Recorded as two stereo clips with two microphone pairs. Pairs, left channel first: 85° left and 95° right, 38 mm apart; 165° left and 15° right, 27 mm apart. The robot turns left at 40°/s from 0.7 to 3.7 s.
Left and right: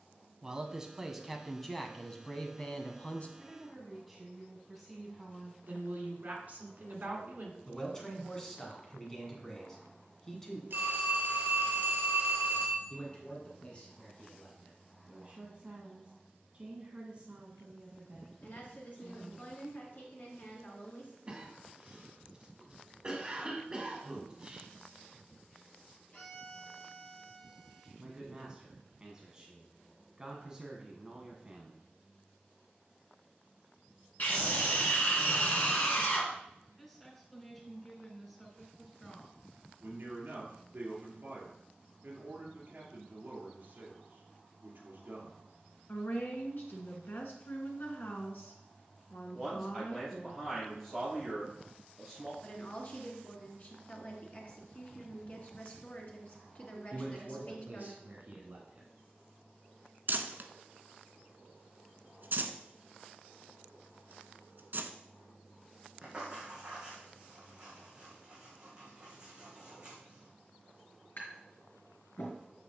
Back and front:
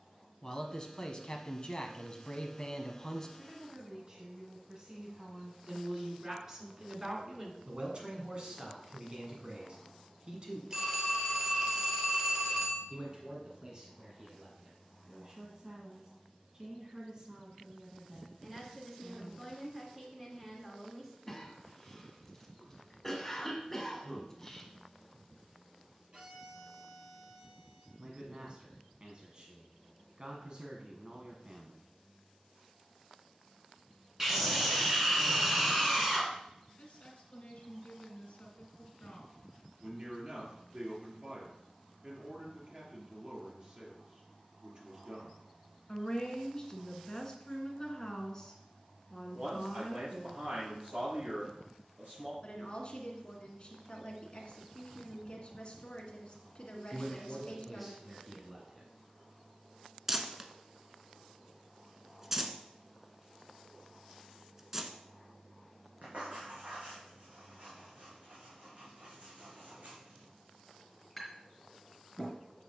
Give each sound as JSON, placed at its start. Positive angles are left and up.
{"t": 0.4, "sound": "a man speaking", "azimuth_deg": -150, "distance_m": 1.1}
{"t": 3.4, "sound": "a woman speaking", "azimuth_deg": 0, "distance_m": 1.3}
{"t": 5.7, "sound": "a woman speaking", "azimuth_deg": -70, "distance_m": 2.5}
{"t": 7.7, "sound": "a man speaking", "azimuth_deg": 10, "distance_m": 2.0}
{"t": 10.7, "sound": "a phone ringing", "azimuth_deg": -75, "distance_m": 2.5}
{"t": 12.9, "sound": "a man speaking", "azimuth_deg": 30, "distance_m": 2.5}
{"t": 15.1, "sound": "a woman speaking", "azimuth_deg": -60, "distance_m": 1.7}
{"t": 18.4, "sound": "a woman speaking", "azimuth_deg": 55, "distance_m": 3.0}
{"t": 21.2, "sound": "a cough", "azimuth_deg": -130, "distance_m": 1.7}
{"t": 26.1, "sound": "a violin", "azimuth_deg": 30, "distance_m": 3.5}
{"t": 28.0, "sound": "a man speaking", "azimuth_deg": -40, "distance_m": 1.3}
{"t": 34.2, "sound": "a scream", "azimuth_deg": 55, "distance_m": 2.5}
{"t": 36.8, "sound": "a woman speaking", "azimuth_deg": 165, "distance_m": 1.9}
{"t": 39.8, "sound": "a man speaking", "azimuth_deg": -60, "distance_m": 3.0}
{"t": 45.9, "sound": "a woman speaking", "azimuth_deg": 95, "distance_m": 1.8}
{"t": 49.3, "sound": "a man speaking", "azimuth_deg": -5, "distance_m": 4.5}
{"t": 52.4, "sound": "a woman speaking", "azimuth_deg": 120, "distance_m": 2.0}
{"t": 56.9, "sound": "a man speaking", "azimuth_deg": -105, "distance_m": 2.0}
{"t": 60.1, "sound": "crumpling", "azimuth_deg": -90, "distance_m": 0.8}
{"t": 66.0, "sound": "writing", "azimuth_deg": -30, "distance_m": 3.5}
{"t": 71.2, "sound": "tapping", "azimuth_deg": 80, "distance_m": 3.0}